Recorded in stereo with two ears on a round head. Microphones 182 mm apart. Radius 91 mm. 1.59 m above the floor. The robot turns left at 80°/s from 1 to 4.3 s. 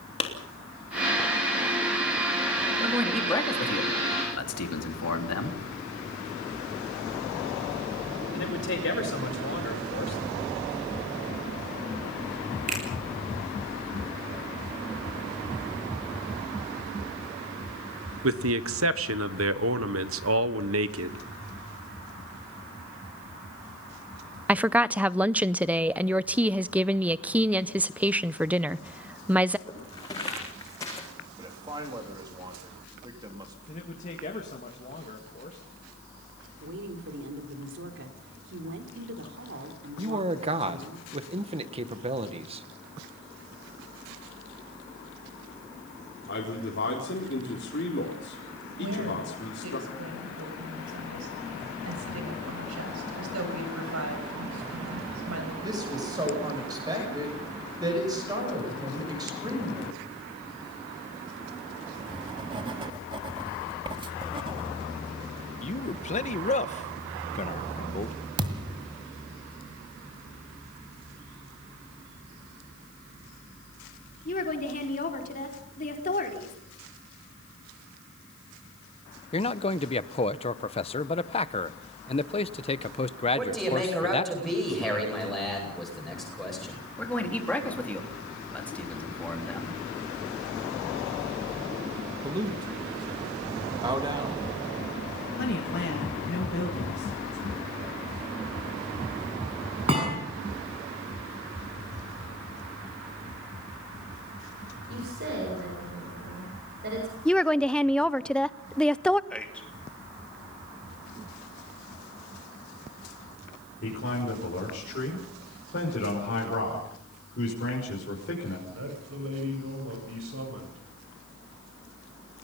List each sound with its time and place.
0.2 s a clap: 30° left (ahead or behind), 3 m
2.8 s a man speaking: 150° right, 3 m; by 5.6 s 90° left, 3 m
8.3 s a man speaking: 65° left (ahead or behind), 5 m
12.7 s a finger snap: 45° right (ahead or behind), 8.5 m
18.2 s a man speaking: 75° right (ahead or behind), 1.2 m
24.5 s a woman speaking: 5° right (ahead or behind), 0.5 m
29.7 s footsteps: 20° left (ahead or behind), 8 m; by 31.1 s 15° left (ahead or behind), 7.5 m
31.4 s a man speaking: 20° right (ahead or behind), 3.5 m
33.7 s a man speaking: 35° left (ahead or behind), 2.5 m
36.6 s a woman speaking: 60° right (ahead or behind), 3.5 m
40.0 s a man speaking: 30° right (ahead or behind), 1.7 m
46.3 s a man speaking: 55° left (ahead or behind), 4 m
48.8 s a woman speaking: 80° right, 7.5 m
55.6 s a woman speaking: 20° right (ahead or behind), 7 m
62.0 s writing: 25° right (ahead or behind), 1.5 m
65.6 s a man speaking: 35° left (ahead or behind), 1.0 m
68.4 s a thud: 20° right (ahead or behind), 2 m
74.2 s a woman speaking: 40° left (ahead or behind), 4 m
79.3 s a man speaking: 30° left (ahead or behind), 0.8 m
83.3 s a man speaking: centre (ahead or behind), 9.5 m
87.0 s a man speaking: 5° left (ahead or behind), 4 m
92.2 s a man speaking: 20° right (ahead or behind), 2.5 m
95.3 s a woman speaking: 50° left (ahead or behind), 2.5 m
99.9 s a thud: 30° right (ahead or behind), 7 m
104.9 s a woman speaking: 55° right (ahead or behind), 7 m
107.2 s a woman speaking: 5° left (ahead or behind), 0.5 m
109.3 s a man speaking: 5° left (ahead or behind), 2.5 m
113.8 s a man speaking: 55° left (ahead or behind), 6 m
118.7 s a man speaking: 70° right (ahead or behind), 9.5 m